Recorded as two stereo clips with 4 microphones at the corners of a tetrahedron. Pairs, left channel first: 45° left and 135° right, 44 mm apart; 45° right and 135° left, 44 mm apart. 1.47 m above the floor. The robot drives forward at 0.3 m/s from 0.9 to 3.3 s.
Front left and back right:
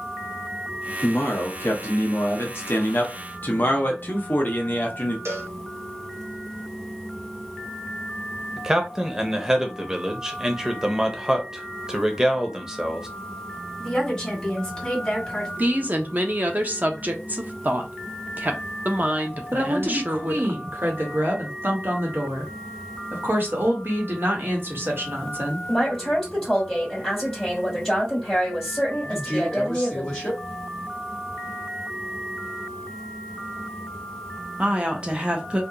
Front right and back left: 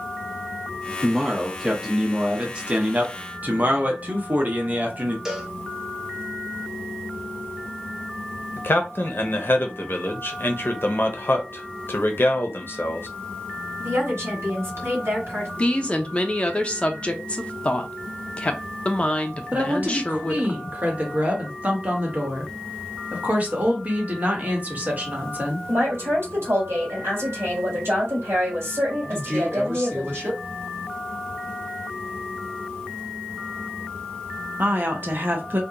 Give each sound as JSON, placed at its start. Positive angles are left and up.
{"t": 1.0, "sound": "a man speaking", "azimuth_deg": 45, "distance_m": 1.1}
{"t": 5.2, "sound": "a cowbell", "azimuth_deg": -145, "distance_m": 0.6}
{"t": 8.6, "sound": "a man speaking", "azimuth_deg": -60, "distance_m": 0.7}
{"t": 13.8, "sound": "a woman speaking", "azimuth_deg": 115, "distance_m": 1.6}
{"t": 15.6, "sound": "a woman speaking", "azimuth_deg": -105, "distance_m": 0.5}
{"t": 19.5, "sound": "a woman speaking", "azimuth_deg": -170, "distance_m": 1.0}
{"t": 25.7, "sound": "a woman speaking", "azimuth_deg": 120, "distance_m": 1.6}
{"t": 29.0, "sound": "a man speaking", "azimuth_deg": 110, "distance_m": 1.4}
{"t": 34.6, "sound": "a woman speaking", "azimuth_deg": 160, "distance_m": 0.6}